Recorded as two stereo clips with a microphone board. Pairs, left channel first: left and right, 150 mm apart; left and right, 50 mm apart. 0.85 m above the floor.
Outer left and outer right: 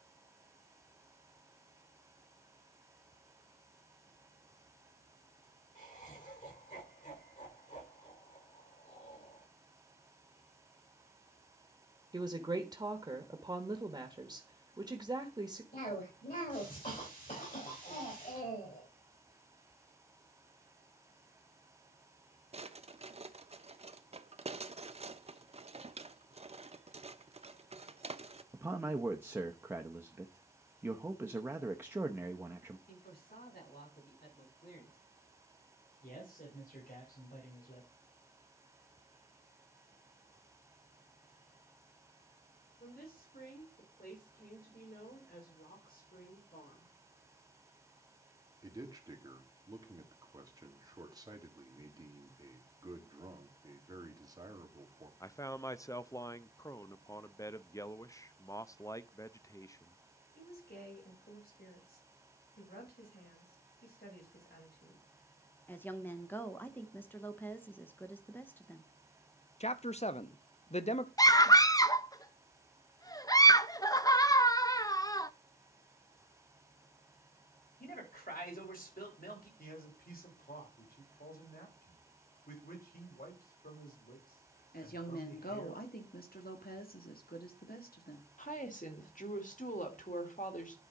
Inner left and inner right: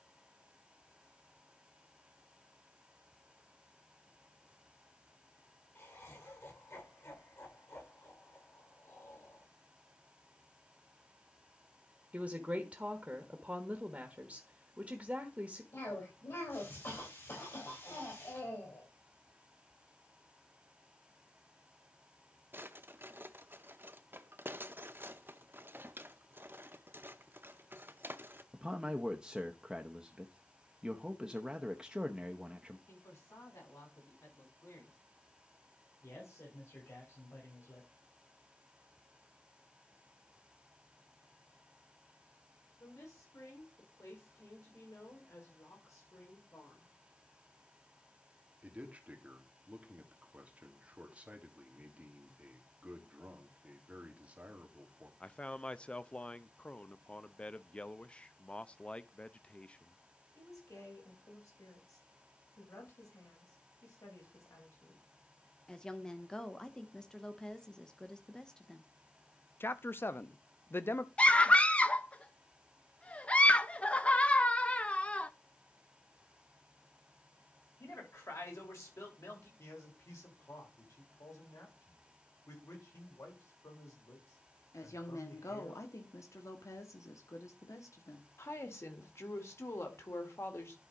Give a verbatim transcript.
He was a great talker upon little matters, which exactly no, no. Upon my word, sir, cried Elizabeth, your hope is a rather extraordinary one after... He foresaw that lock with the utmost clearness. Yes, said Mister Jackson, biting his lip. From this spring, the place came to be known as Rock Spring Farm. A ditch digger, looking at the question short-sightedly, may deem a good drunk a very desirable form. I found myself lying prone upon a bed of yellowish, moss-like vegetation. He was gay and full of spirits. He rubbed his hands. He studied his attitude. As young men go, I think Mister Lopez is as good as the best of them. Chapter seven. The Demo... He never cries over spilt milk. He has a piece of cloth which he calls a napkin, with which he wipes from his lips. As young men go, I think Mister Lopez is as good as the best of them. Hyacinth drew a stool up to her father's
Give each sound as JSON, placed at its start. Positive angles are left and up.
{"t": 5.8, "sound": "laughter", "side_deg": 55, "distance_m": 4.0}
{"t": 12.1, "sound": "a woman speaking", "side_deg": -25, "distance_m": 1.1}
{"t": 15.7, "sound": "a cough", "side_deg": 55, "distance_m": 4.5}
{"t": 22.5, "sound": "a drawer", "side_deg": -40, "distance_m": 0.6}
{"t": 28.5, "sound": "a man speaking", "side_deg": -15, "distance_m": 0.7}
{"t": 32.9, "sound": "a man speaking", "side_deg": 65, "distance_m": 7.5}
{"t": 36.0, "sound": "a man speaking", "side_deg": 60, "distance_m": 4.5}
{"t": 42.8, "sound": "a woman speaking", "side_deg": 70, "distance_m": 3.5}
{"t": 48.6, "sound": "a man speaking", "side_deg": -25, "distance_m": 1.6}
{"t": 55.2, "sound": "a man speaking", "side_deg": 20, "distance_m": 0.5}
{"t": 60.4, "sound": "a woman speaking", "side_deg": 75, "distance_m": 4.5}
{"t": 65.7, "sound": "a woman speaking", "side_deg": 15, "distance_m": 0.9}
{"t": 69.6, "sound": "a man speaking", "side_deg": 45, "distance_m": 0.6}
{"t": 71.2, "sound": "a scream", "side_deg": 25, "distance_m": 0.6}
{"t": 77.8, "sound": "a man speaking", "side_deg": 65, "distance_m": 4.0}
{"t": 79.6, "sound": "a man speaking", "side_deg": 65, "distance_m": 4.0}
{"t": 84.7, "sound": "a woman speaking", "side_deg": 70, "distance_m": 1.6}
{"t": 88.4, "sound": "a woman speaking", "side_deg": 55, "distance_m": 2.0}